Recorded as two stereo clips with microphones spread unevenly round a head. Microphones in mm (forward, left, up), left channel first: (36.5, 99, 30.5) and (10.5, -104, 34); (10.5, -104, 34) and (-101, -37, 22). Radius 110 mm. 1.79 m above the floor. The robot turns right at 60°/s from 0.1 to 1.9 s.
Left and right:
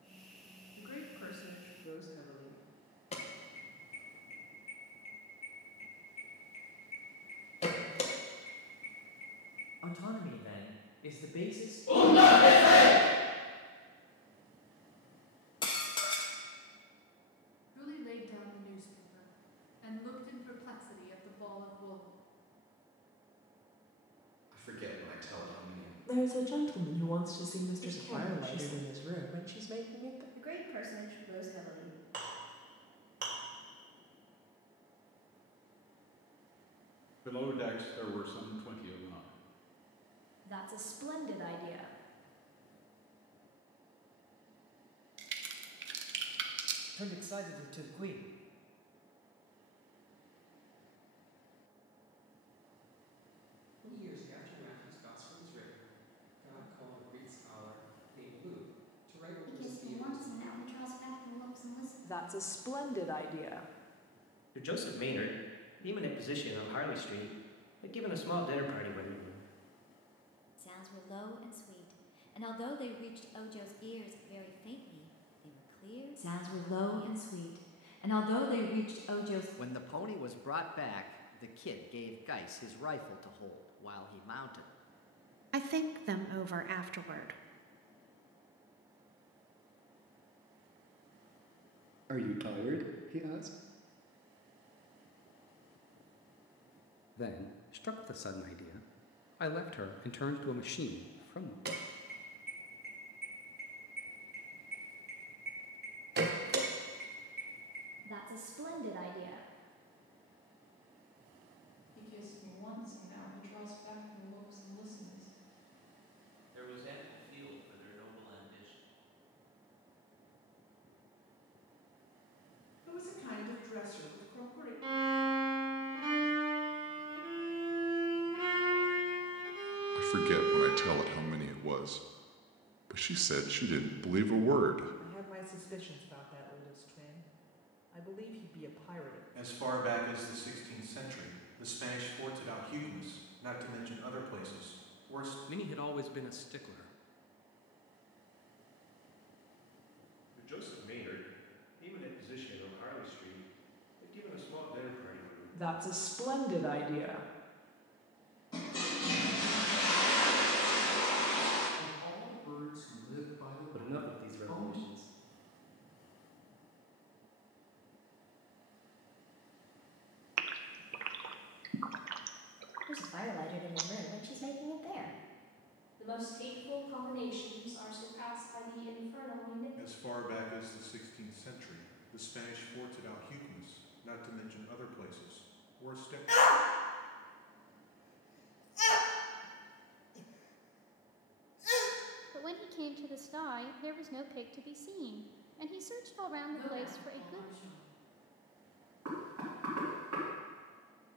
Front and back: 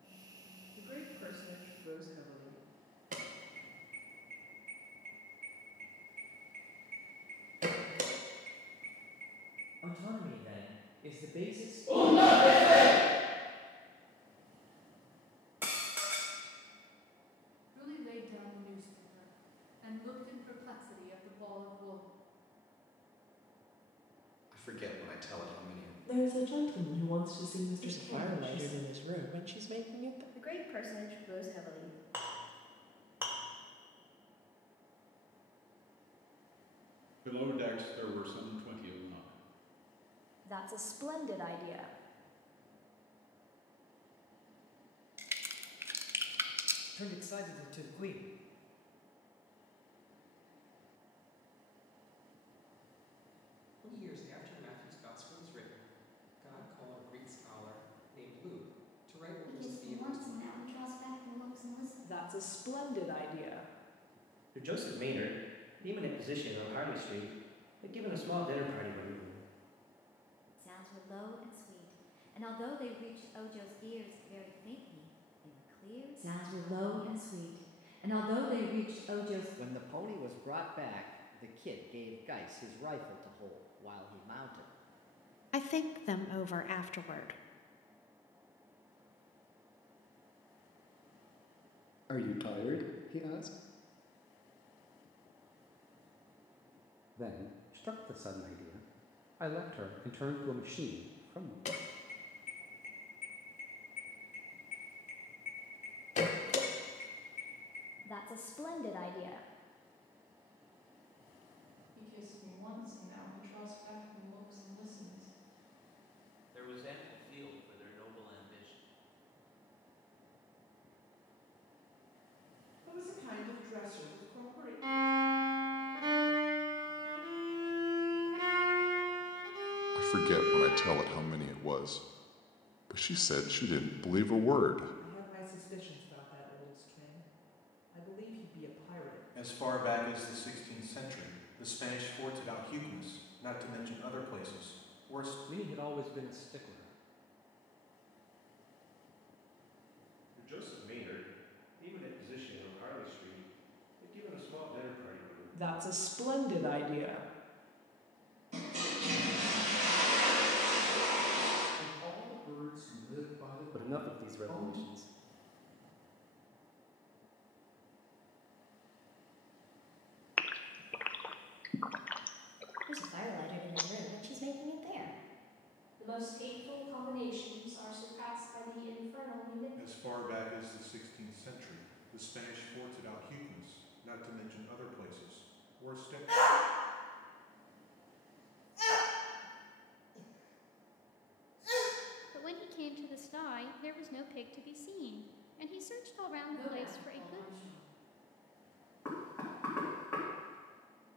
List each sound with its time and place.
0.8 s a woman speaking: 75° left, 1.4 m; by 2.7 s 145° left, 1.4 m
3.1 s an alarm: 140° left, 1.0 m
9.8 s a man speaking: 95° left, 0.7 m
11.9 s a shout: 70° left, 0.7 m
15.6 s dishes clattering: 80° left, 0.7 m
17.8 s a woman speaking: 125° left, 1.7 m
24.5 s a man speaking: 120° right, 3.5 m
26.1 s a woman speaking: 10° left, 1.0 m
27.8 s a woman speaking: 175° right, 1.0 m
30.4 s a woman speaking: 110° right, 2.5 m
32.1 s a clink: 140° right, 1.5 m
37.2 s a man speaking: 160° left, 1.3 m
40.5 s a woman speaking: 140° right, 1.2 m
45.2 s a crack: 140° right, 0.7 m
47.0 s a man speaking: 30° right, 1.2 m
53.8 s a man speaking: 125° right, 3.5 m
59.5 s a woman speaking: 125° left, 2.5 m
62.0 s a woman speaking: 5° left, 0.8 m
64.5 s a man speaking: 115° left, 1.2 m
70.6 s a woman speaking: 35° left, 0.7 m
76.2 s a woman speaking: 105° left, 0.6 m
79.6 s a man speaking: 100° left, 0.6 m
85.5 s a woman speaking: 55° right, 0.5 m
92.1 s a man speaking: 60° right, 1.0 m
97.2 s a man speaking: 70° left, 0.5 m
101.7 s an alarm: 60° right, 1.3 m
108.0 s a woman speaking: 100° right, 0.7 m
112.0 s a woman speaking: 140° left, 4 m
116.5 s a man speaking: 130° right, 3.5 m
122.9 s a woman speaking: 120° left, 4 m
124.8 s a violin: 160° right, 0.8 m
129.9 s a man speaking: 75° right, 0.6 m
135.0 s a woman speaking: 5° right, 0.9 m
139.3 s a man speaking: 85° right, 2 m
145.5 s a man speaking: 75° left, 0.6 m
150.4 s a man speaking: 120° left, 2.5 m
155.5 s a woman speaking: 175° left, 1.2 m
158.5 s a toilet flushing: 150° left, 1.5 m
161.8 s a woman speaking: 75° left, 1.6 m
163.7 s a man speaking: 145° right, 1.0 m
170.4 s a gasp: 110° right, 0.5 m
172.9 s a woman speaking: straight behind, 1.5 m
176.0 s a woman speaking: 135° left, 4 m
179.8 s a man speaking: 130° left, 1.3 m
186.3 s a shout: 30° left, 1.0 m
192.3 s a woman speaking: 25° right, 0.5 m
196.5 s a woman speaking: 115° left, 4 m
199.1 s knocking: 100° right, 3 m